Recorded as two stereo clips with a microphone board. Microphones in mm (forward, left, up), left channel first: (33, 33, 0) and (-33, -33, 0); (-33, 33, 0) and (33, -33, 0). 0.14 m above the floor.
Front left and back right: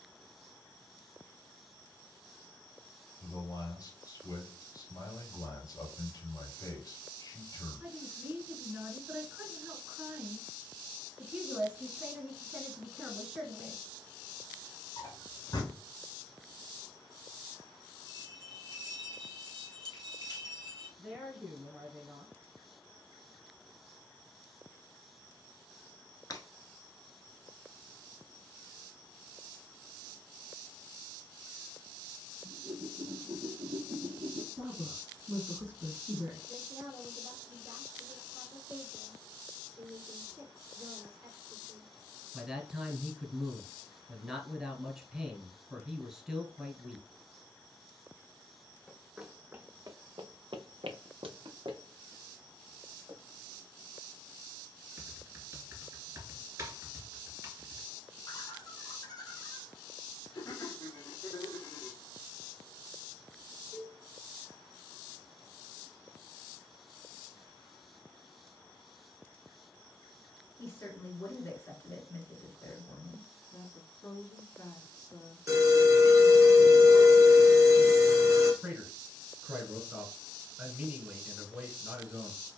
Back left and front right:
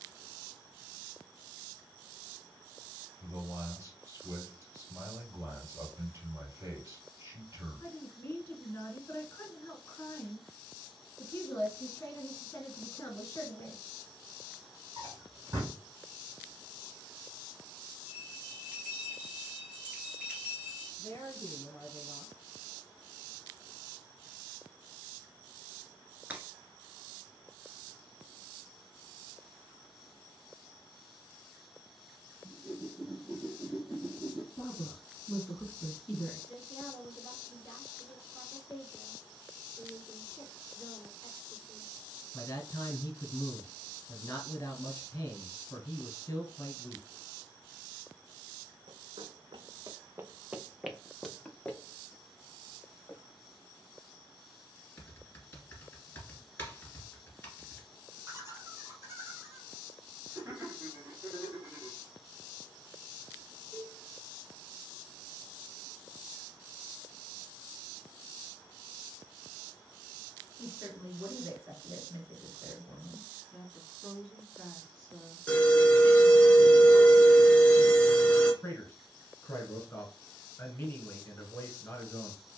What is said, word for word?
Lawanne's swift, smiling glance up into my face. She turned. I didn't mean to be naughty, but I couldn't help crying. If you do it, please say that he pretended to be terribly sure to me. They are human, are they not? Barbara, Mister Whisper, you heard. Luciano was about to be dashed into the Papa Pedro. He was in his zone of ecstasy. By that time he could move, but not without much pain, for he was still quite weak. He certainly wouldn't have accepted it, Missus declared warmly. That's a frozen fact, sir. Traitors, cried Rostov, unmeaningly in a voice not his own.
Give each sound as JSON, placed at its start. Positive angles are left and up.
{"t": 3.2, "sound": "a man speaking", "azimuth_deg": 10, "distance_m": 2.5}
{"t": 7.8, "sound": "a woman speaking", "azimuth_deg": 175, "distance_m": 1.4}
{"t": 11.2, "sound": "a woman speaking", "azimuth_deg": 170, "distance_m": 1.7}
{"t": 15.0, "sound": "a drawer", "azimuth_deg": 10, "distance_m": 2.5}
{"t": 18.1, "sound": "a bell", "azimuth_deg": 25, "distance_m": 1.9}
{"t": 21.0, "sound": "a woman speaking", "azimuth_deg": 155, "distance_m": 1.4}
{"t": 26.3, "sound": "breaking glass", "azimuth_deg": 25, "distance_m": 0.8}
{"t": 32.4, "sound": "a whoosh", "azimuth_deg": -135, "distance_m": 1.6}
{"t": 34.6, "sound": "a woman speaking", "azimuth_deg": -175, "distance_m": 2.0}
{"t": 36.5, "sound": "a woman speaking", "azimuth_deg": -125, "distance_m": 2.0}
{"t": 42.3, "sound": "a man speaking", "azimuth_deg": 150, "distance_m": 1.2}
{"t": 48.9, "sound": "running footsteps", "azimuth_deg": -45, "distance_m": 0.8}
{"t": 55.0, "sound": "typing on a keyboard", "azimuth_deg": -165, "distance_m": 1.8}
{"t": 58.3, "sound": "laughter", "azimuth_deg": 5, "distance_m": 2.5}
{"t": 63.7, "sound": "a cowbell", "azimuth_deg": 35, "distance_m": 2.5}
{"t": 70.6, "sound": "a woman speaking", "azimuth_deg": 5, "distance_m": 2.0}
{"t": 73.5, "sound": "a woman speaking", "azimuth_deg": 45, "distance_m": 2.5}
{"t": 75.5, "sound": "an alarm", "azimuth_deg": -155, "distance_m": 1.3}
{"t": 78.6, "sound": "a man speaking", "azimuth_deg": 170, "distance_m": 1.3}